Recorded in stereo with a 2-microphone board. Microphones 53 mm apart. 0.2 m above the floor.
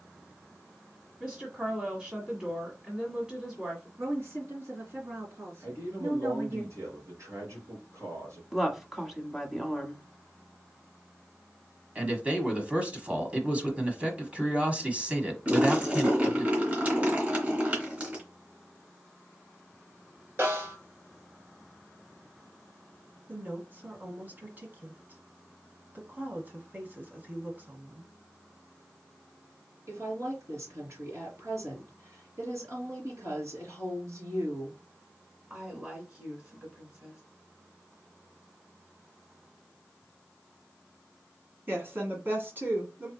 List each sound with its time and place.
1.2 s a woman speaking: 20° right (ahead or behind), 1.6 m
4.0 s a woman speaking: 50° right (ahead or behind), 2.5 m
5.6 s a man speaking: 60° right (ahead or behind), 3 m
8.5 s a woman speaking: 5° right (ahead or behind), 1.1 m
11.9 s a man speaking: 25° right (ahead or behind), 1.2 m
15.4 s a splash: 30° right (ahead or behind), 2.5 m
20.4 s a snare drum: 45° right (ahead or behind), 2.5 m
23.3 s a woman speaking: 35° right (ahead or behind), 1.5 m
29.9 s a woman speaking: 70° right (ahead or behind), 3.5 m
35.5 s a woman speaking: 30° right (ahead or behind), 2 m
41.7 s a woman speaking: 40° right (ahead or behind), 1.9 m